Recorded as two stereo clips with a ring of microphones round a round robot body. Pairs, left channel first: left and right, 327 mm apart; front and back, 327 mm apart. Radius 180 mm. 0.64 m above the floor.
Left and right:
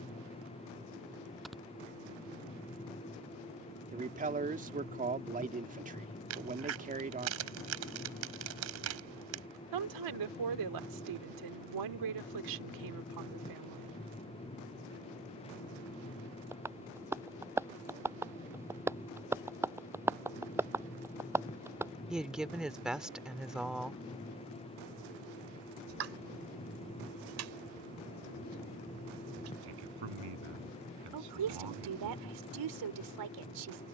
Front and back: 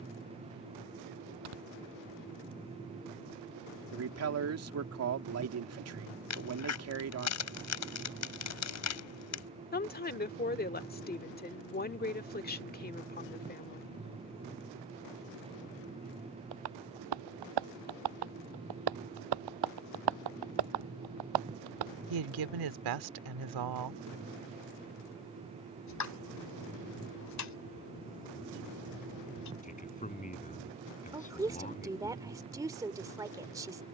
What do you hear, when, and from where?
1.4 s snoring: straight behind
3.9 s a man speaking: 150° right
6.3 s a crack: 40° right
9.7 s a woman speaking: 60° right
16.5 s tapping: 175° right
22.1 s a woman speaking: straight behind
25.9 s a pop: 35° right
29.6 s a man speaking: 65° right
31.1 s a woman speaking: 100° right